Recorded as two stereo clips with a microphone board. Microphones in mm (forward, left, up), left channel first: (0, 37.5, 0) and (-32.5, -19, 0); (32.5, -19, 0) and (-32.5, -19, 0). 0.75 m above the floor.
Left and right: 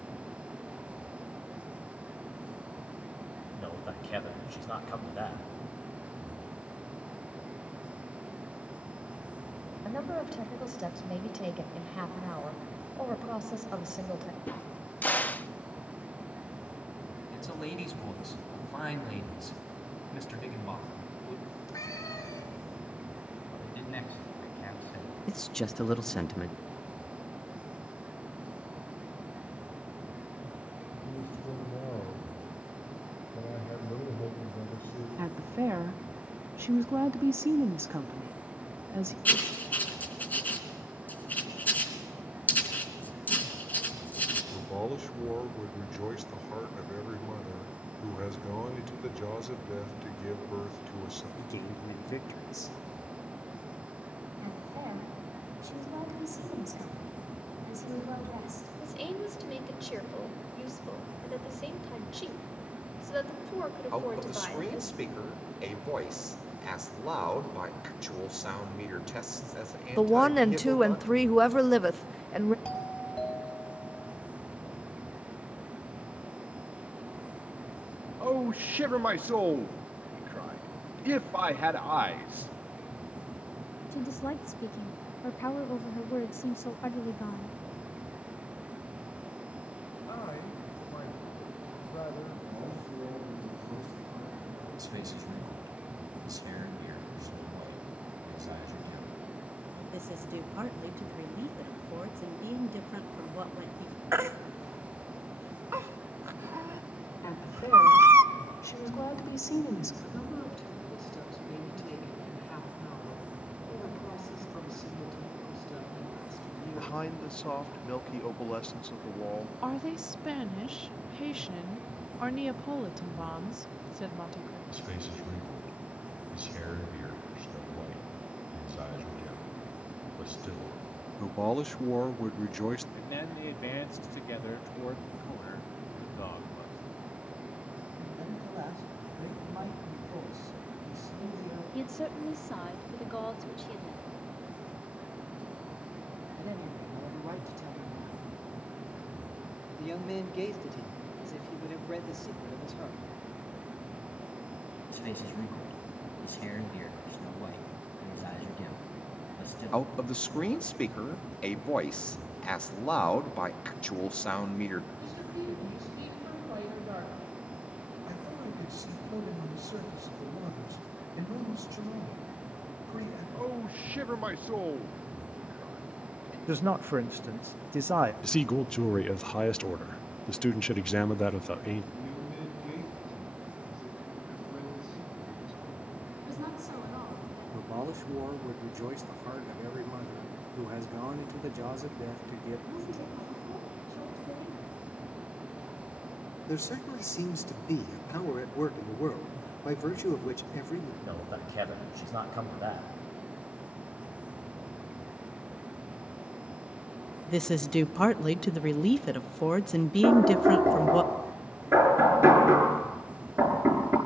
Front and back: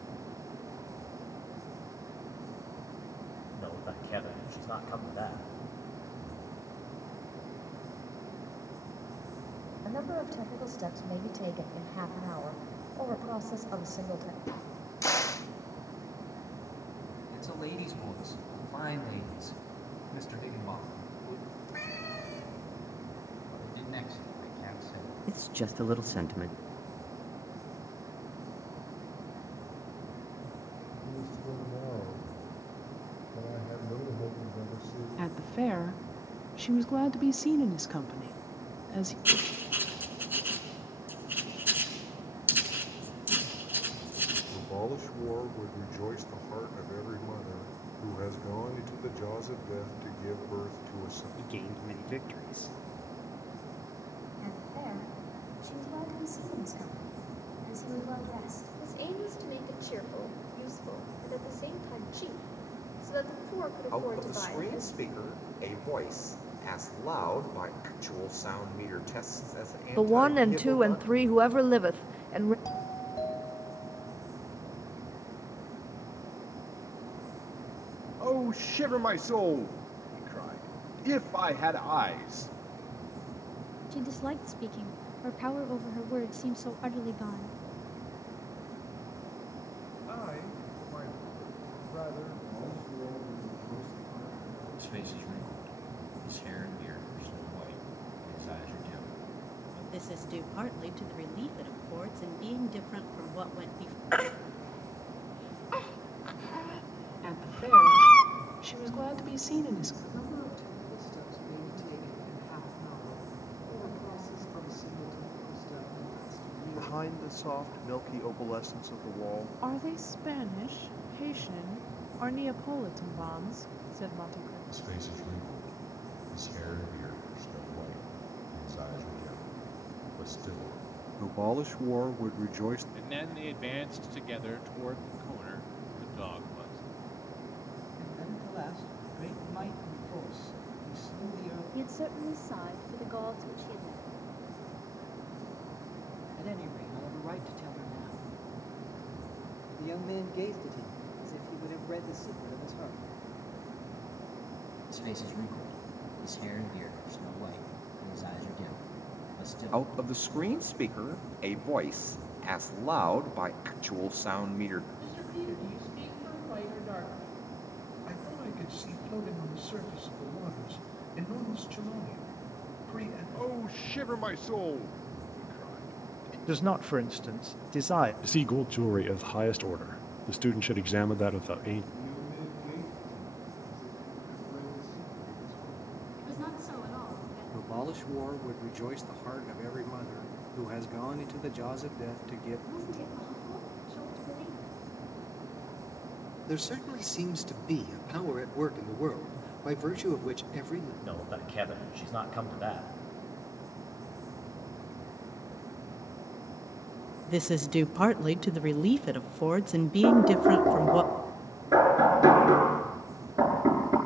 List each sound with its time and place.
3.6 s a man speaking: 40° right, 3.5 m; by 5.4 s 25° right, 3.5 m
9.8 s a woman speaking: 160° left, 3.5 m
14.5 s a crack: 5° left, 0.5 m
17.3 s a man speaking: 25° right, 4.5 m
21.4 s a cat meowing: 35° left, 3.5 m
23.5 s a man speaking: 5° right, 6 m
25.3 s a man speaking: 140° left, 0.6 m
31.0 s a man speaking: straight ahead, 3.5 m
35.2 s a woman speaking: 85° right, 0.8 m
39.2 s writing: 120° left, 3 m
44.5 s a man speaking: 40° right, 1.8 m
51.4 s a man speaking: 65° left, 1.6 m
54.4 s a woman speaking: 150° right, 5 m
58.8 s a woman speaking: 30° right, 3.5 m
63.9 s a man speaking: 40° right, 2.5 m
70.0 s a woman speaking: 150° left, 0.5 m
72.7 s a doorbell: 15° right, 6.5 m
78.2 s a man speaking: 175° right, 1.0 m
83.9 s a woman speaking: 80° left, 0.6 m
90.1 s a man speaking: 50° left, 3.5 m
92.3 s a man speaking: 120° right, 8 m
94.8 s a man speaking: 120° right, 4 m
99.9 s a woman speaking: 105° right, 1.2 m
104.1 s a baby crying: 75° right, 0.8 m
107.2 s a woman speaking: 95° left, 2.5 m
110.0 s a woman speaking: 25° right, 8.5 m
116.8 s a man speaking: 10° right, 0.6 m
119.6 s a woman speaking: 165° left, 0.5 m
124.7 s a man speaking: 170° left, 4 m
131.2 s a man speaking: 145° left, 0.7 m
132.9 s a man speaking: 85° left, 1.0 m
138.0 s a man speaking: 95° right, 4.5 m
141.7 s a woman speaking: 140° left, 1.2 m
146.4 s a woman speaking: 120° right, 1.7 m
149.8 s a man speaking: 25° right, 1.5 m
154.9 s a man speaking: straight ahead, 4.5 m
159.7 s a man speaking: 130° left, 0.9 m
165.0 s a woman speaking: 120° right, 4.5 m
168.1 s a man speaking: 105° right, 4 m
173.3 s a man speaking: 65° right, 0.5 m
176.5 s a man speaking: 115° right, 0.6 m
178.2 s a man speaking: 10° left, 0.5 m
181.9 s a man speaking: 40° right, 6.5 m
186.2 s a woman speaking: 105° right, 6.5 m
187.5 s a man speaking: 95° right, 1.5 m
192.7 s a woman speaking: 100° right, 7.5 m
196.5 s a man speaking: 100° left, 1.8 m
201.0 s a man speaking: 105° right, 4.5 m
207.3 s a woman speaking: 120° left, 0.6 m
210.0 s knocking: 165° right, 6.5 m